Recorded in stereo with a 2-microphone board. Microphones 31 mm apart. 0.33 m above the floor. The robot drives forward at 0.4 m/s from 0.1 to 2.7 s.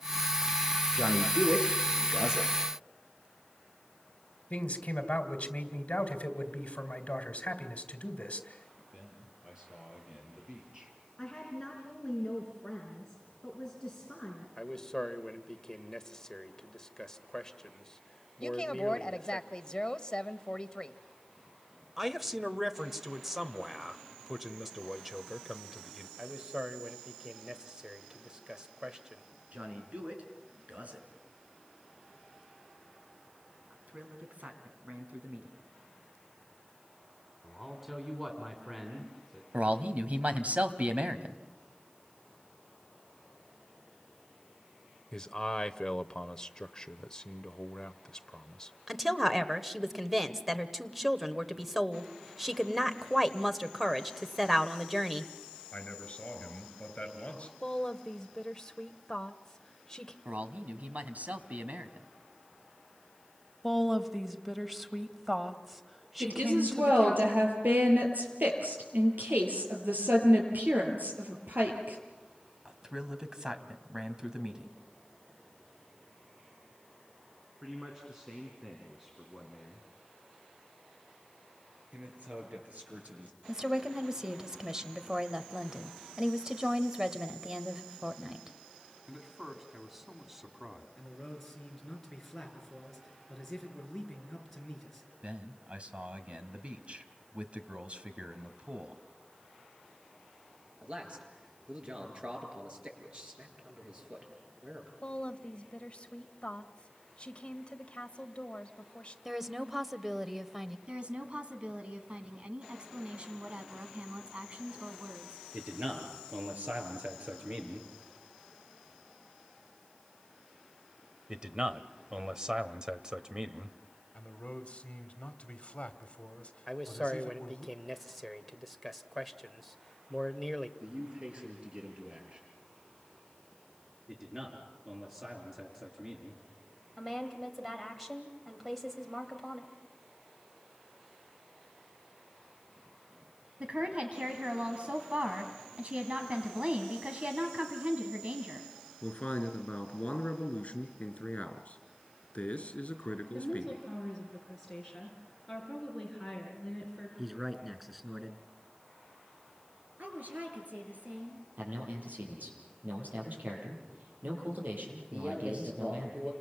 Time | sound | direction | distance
0.9 | a man speaking | 25° right (ahead or behind) | 4.5 m
4.5 | a man speaking | 50° left (ahead or behind) | 2.5 m
8.9 | a man speaking | 25° right (ahead or behind) | 7.5 m
11.2 | a woman speaking | 15° left (ahead or behind) | 4.5 m
14.6 | a man speaking | 20° left (ahead or behind) | 1.5 m
18.4 | a woman speaking | 30° left (ahead or behind) | 1.1 m
22.0 | a man speaking | 10° right (ahead or behind) | 1.2 m
26.2 | a man speaking | 30° right (ahead or behind) | 1.7 m
29.5 | a man speaking | 50° right (ahead or behind) | 5 m
33.7 | a man speaking | 65° right (ahead or behind) | 4 m
37.4 | a man speaking | 10° right (ahead or behind) | 3 m
39.5 | a man speaking | 55° right (ahead or behind) | 1.9 m
45.1 | a man speaking | 20° left (ahead or behind) | 0.9 m
48.9 | a woman speaking | 5° right (ahead or behind) | 1.2 m
55.7 | a man speaking | 40° left (ahead or behind) | 4.5 m
57.6 | a woman speaking | 15° left (ahead or behind) | 1.0 m
60.2 | a man speaking | 60° right (ahead or behind) | 1.9 m
63.6 | a woman speaking | 5° right (ahead or behind) | 1.9 m
66.2 | a woman speaking | 80° right | 6.5 m
72.7 | a man speaking | 25° right (ahead or behind) | 2.5 m
77.6 | a man speaking | 15° right (ahead or behind) | 3.5 m
81.9 | a man speaking | 60° right (ahead or behind) | 7 m
83.5 | a woman speaking | 20° right (ahead or behind) | 1.3 m
89.1 | a man speaking | 10° right (ahead or behind) | 3 m
91.0 | a man speaking | 5° left (ahead or behind) | 6 m
95.2 | a man speaking | 45° right (ahead or behind) | 2 m
100.8 | a man speaking | 45° right (ahead or behind) | 7 m
105.0 | a woman speaking | 40° left (ahead or behind) | 1.4 m
109.2 | a woman speaking | 10° right (ahead or behind) | 1.2 m
110.9 | a woman speaking | 40° right (ahead or behind) | 2.5 m
115.5 | a man speaking | 60° right (ahead or behind) | 5 m
121.3 | a man speaking | 30° right (ahead or behind) | 1.3 m
124.1 | a man speaking | 45° left (ahead or behind) | 1.6 m
126.7 | a man speaking | centre (ahead or behind) | 1.4 m
130.8 | a man speaking | 40° right (ahead or behind) | 7 m
134.1 | a man speaking | 30° right (ahead or behind) | 5 m
137.0 | a woman speaking | 5° right (ahead or behind) | 1.9 m
143.6 | a woman speaking | 45° right (ahead or behind) | 2.5 m
149.0 | a man speaking | 50° left (ahead or behind) | 3.5 m
153.3 | a woman speaking | 5° left (ahead or behind) | 5 m
157.2 | a man speaking | 5° right (ahead or behind) | 4 m
160.0 | a woman speaking | 70° right (ahead or behind) | 6 m
161.6 | a man speaking | 80° right | 8.5 m
165.1 | a man speaking | 40° right (ahead or behind) | 8.5 m